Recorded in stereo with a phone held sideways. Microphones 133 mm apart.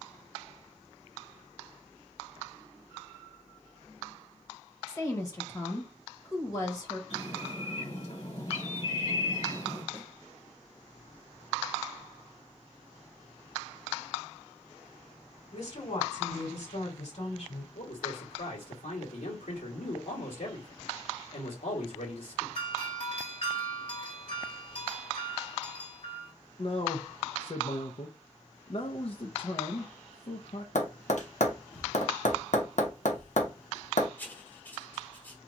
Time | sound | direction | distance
4.9 | a woman speaking | 25° left (ahead or behind) | 1.4 m
7.1 | a bird | 55° left (ahead or behind) | 2.5 m
9.9 | a snare drum | 30° right (ahead or behind) | 0.9 m
15.5 | a woman speaking | 60° left (ahead or behind) | 2.5 m
17.8 | a man speaking | 85° left | 2.5 m
22.6 | a doorbell | 55° left (ahead or behind) | 3 m
26.6 | a man speaking | 45° left (ahead or behind) | 0.6 m
30.8 | tapping | 65° left (ahead or behind) | 1.1 m
34.2 | writing | 15° left (ahead or behind) | 1.1 m